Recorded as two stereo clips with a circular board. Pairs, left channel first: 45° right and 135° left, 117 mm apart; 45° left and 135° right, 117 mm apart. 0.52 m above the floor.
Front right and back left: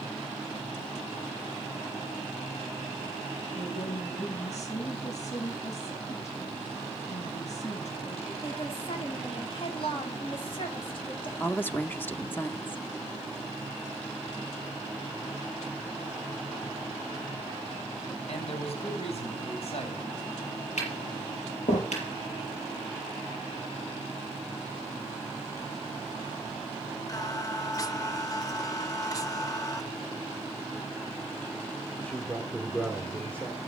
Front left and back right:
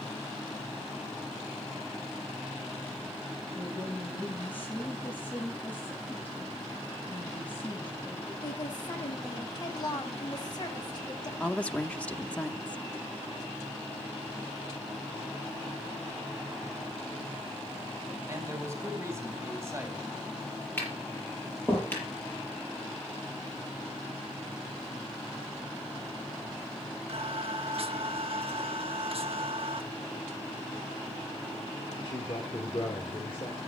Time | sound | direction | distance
3.5 | a woman speaking | 30° right | 8 m
8.4 | a woman speaking | 5° right | 3 m
11.4 | a woman speaking | 10° right | 0.7 m
18.3 | a man speaking | 70° right | 3 m
20.8 | tapping | 30° right | 6 m
27.1 | singing | 105° right | 0.7 m
32.0 | a man speaking | 30° left | 1.6 m